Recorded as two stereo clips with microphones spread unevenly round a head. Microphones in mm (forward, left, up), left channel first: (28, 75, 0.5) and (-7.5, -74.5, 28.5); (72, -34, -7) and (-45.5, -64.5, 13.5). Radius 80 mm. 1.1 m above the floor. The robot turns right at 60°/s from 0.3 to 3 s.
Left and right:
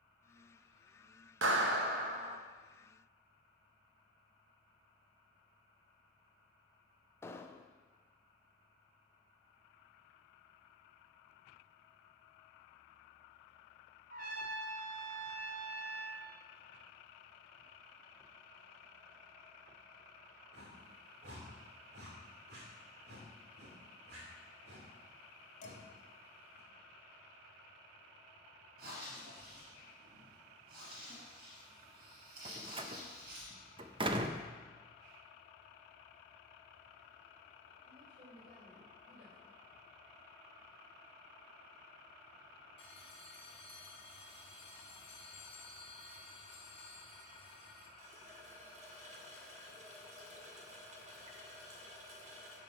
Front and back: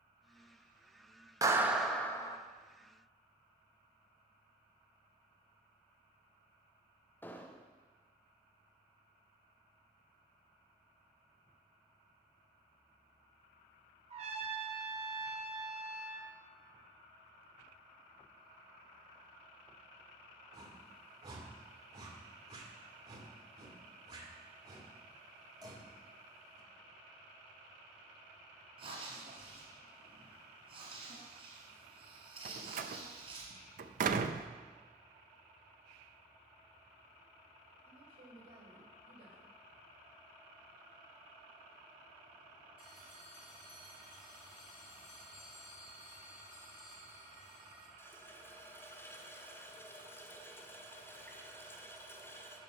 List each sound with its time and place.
1.4 s a clap: 100° right, 0.9 m; by 2.4 s 45° right, 0.9 m
7.2 s an explosion: 50° left, 0.6 m
14.1 s a trumpet: 135° right, 1.3 m
20.5 s a whoosh: 130° right, 2.5 m
25.6 s dishes clattering: 125° left, 1.1 m
28.8 s breathing: 130° right, 3.5 m
32.5 s a door slam: 160° right, 0.5 m
37.9 s a woman speaking: 145° right, 4 m
42.8 s a bell: 20° left, 3.5 m
48.0 s a running tap: 60° right, 1.4 m